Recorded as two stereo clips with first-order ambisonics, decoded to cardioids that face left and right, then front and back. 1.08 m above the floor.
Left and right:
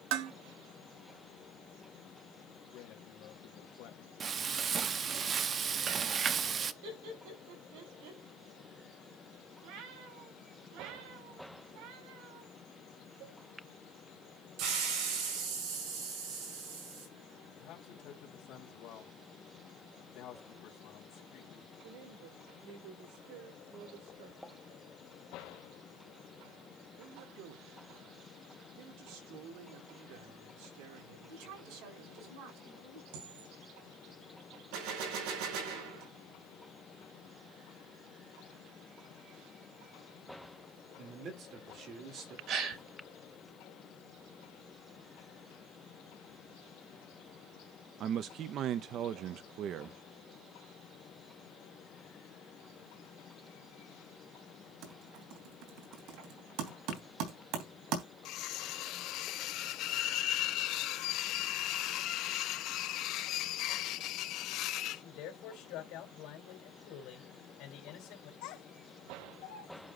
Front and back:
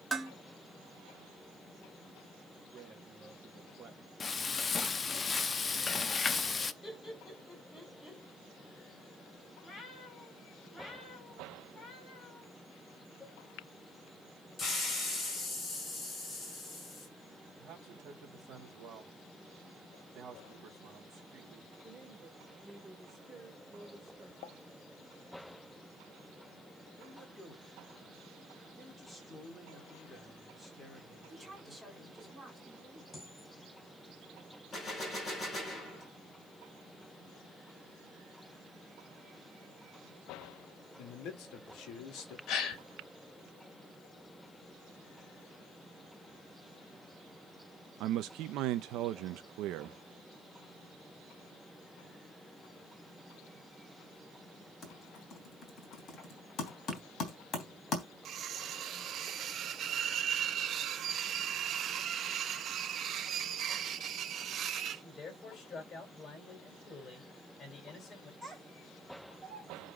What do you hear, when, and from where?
0.1 s dishes clattering: 95° right, 1.3 m
2.7 s a man speaking: 115° left, 1.9 m
4.2 s frying: 55° right, 0.5 m
6.8 s laughter: 80° right, 7.5 m
9.6 s a cat meowing: 65° right, 3.5 m
13.2 s a cowbell: 90° right, 6.5 m
14.6 s a hiss: 65° right, 4.5 m
17.6 s a man speaking: 130° left, 2.5 m
21.8 s a woman speaking: 100° right, 4 m
24.4 s a pop: straight ahead, 1.1 m
27.0 s a man speaking: 90° right, 3.5 m
31.3 s a woman speaking: 100° right, 4.5 m
33.1 s a dropped coin: 80° right, 3.5 m
34.7 s a gunshot: 70° right, 5.5 m
41.0 s a man speaking: 35° right, 2.5 m
42.5 s a gasp: 45° right, 2 m
48.0 s a man speaking: 140° right, 0.5 m
54.8 s typing on a keyboard: 60° right, 3 m
58.2 s cutlery clinking: 125° left, 0.6 m
65.0 s a man speaking: 65° left, 3 m
68.4 s a child speaking: 95° left, 3 m